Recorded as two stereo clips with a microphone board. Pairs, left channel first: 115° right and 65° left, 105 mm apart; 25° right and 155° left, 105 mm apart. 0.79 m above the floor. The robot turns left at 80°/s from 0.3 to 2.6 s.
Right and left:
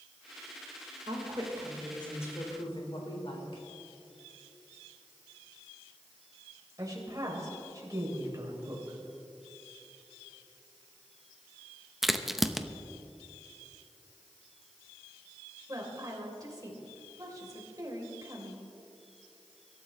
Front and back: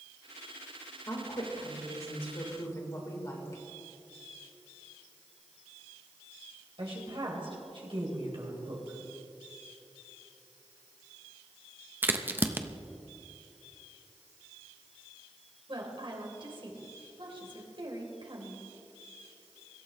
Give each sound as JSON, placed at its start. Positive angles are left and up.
{"t": 1.1, "sound": "a woman speaking", "azimuth_deg": 45, "distance_m": 3.5}
{"t": 6.8, "sound": "a woman speaking", "azimuth_deg": 125, "distance_m": 3.0}
{"t": 12.0, "sound": "a crack", "azimuth_deg": 150, "distance_m": 0.8}
{"t": 15.7, "sound": "a woman speaking", "azimuth_deg": 120, "distance_m": 3.5}